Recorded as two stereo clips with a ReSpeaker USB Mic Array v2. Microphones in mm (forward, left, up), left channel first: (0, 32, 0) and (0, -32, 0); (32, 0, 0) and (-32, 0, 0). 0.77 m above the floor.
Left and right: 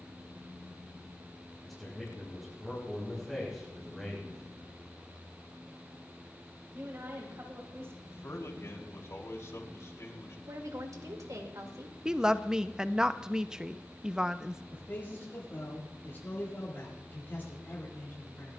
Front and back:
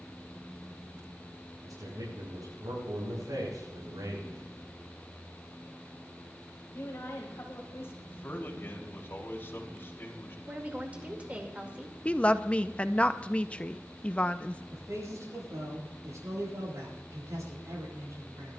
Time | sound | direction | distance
1.6 | a man speaking | 175° left | 8 m
6.7 | a woman speaking | 45° right | 5 m
8.1 | a man speaking | 55° left | 3 m
10.5 | a woman speaking | 115° right | 2 m
12.1 | a woman speaking | 30° right | 0.5 m
14.7 | a man speaking | 145° left | 9.5 m